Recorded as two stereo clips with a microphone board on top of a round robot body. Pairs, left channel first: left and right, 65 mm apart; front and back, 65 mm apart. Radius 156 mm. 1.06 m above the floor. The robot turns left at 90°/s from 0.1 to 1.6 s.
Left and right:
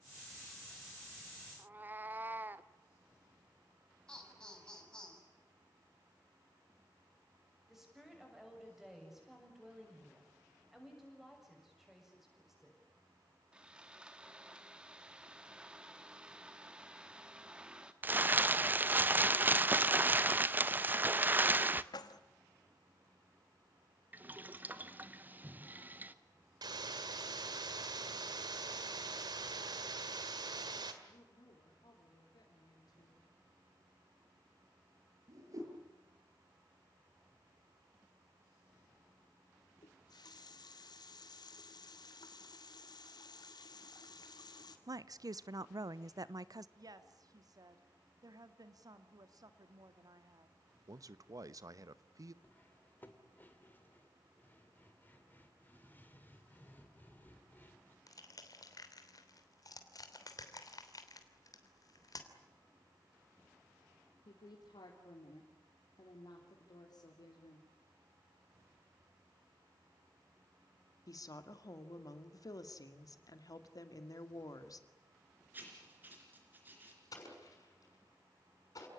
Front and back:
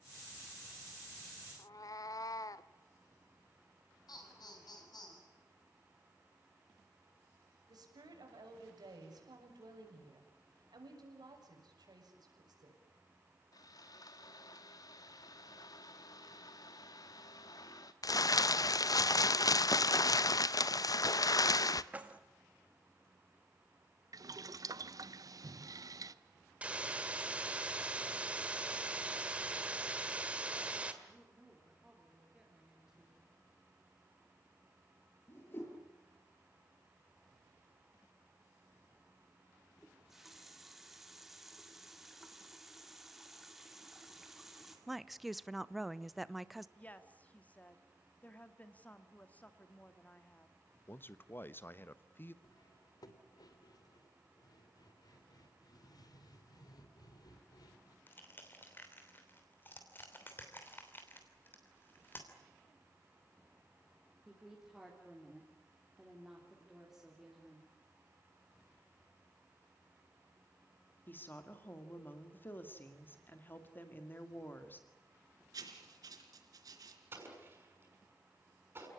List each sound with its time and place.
1.6 s a cat meowing: 30° right, 0.6 m
4.1 s laughter: 10° left, 8 m
7.7 s a woman speaking: 175° right, 7 m
13.5 s sawing: 20° right, 0.7 m
18.0 s crumpling: 30° right, 0.7 m
21.9 s keys jangling: 110° left, 1.0 m
24.1 s boiling: 155° right, 1.1 m
26.6 s a hiss: 110° right, 1.9 m
31.0 s a woman speaking: 100° left, 4.5 m
35.3 s a whoosh: 55° right, 7 m
39.8 s a running tap: 95° left, 2 m
44.9 s a woman speaking: 90° right, 1.1 m
46.8 s a woman speaking: 70° right, 2 m
50.9 s a man speaking: 60° right, 1.0 m
52.4 s cutlery clinking: 25° left, 2.5 m
58.1 s crushing: 60° left, 3 m
64.2 s a woman speaking: 90° left, 3.5 m
71.1 s a woman speaking: 60° left, 2 m
75.5 s writing: 155° right, 3 m
77.1 s an explosion: 125° left, 6.5 m